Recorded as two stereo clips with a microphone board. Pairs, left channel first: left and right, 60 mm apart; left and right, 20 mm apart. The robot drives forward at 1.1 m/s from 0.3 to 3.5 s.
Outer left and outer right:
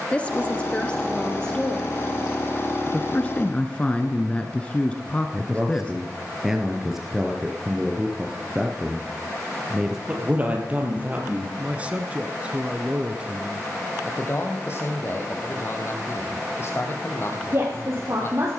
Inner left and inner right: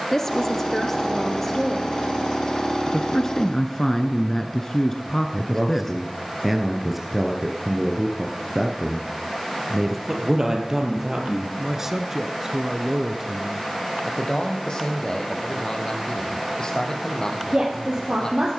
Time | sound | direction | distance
0.1 | a woman speaking | 20° left (ahead or behind) | 1.8 m
2.9 | a man speaking | 15° left (ahead or behind) | 1.2 m
5.4 | a man speaking | 5° right (ahead or behind) | 1.9 m
10.1 | a man speaking | 25° right (ahead or behind) | 3 m
11.6 | a man speaking | 20° right (ahead or behind) | 1.3 m
14.1 | a man speaking | 40° left (ahead or behind) | 3.5 m
17.5 | a woman speaking | 50° right (ahead or behind) | 3 m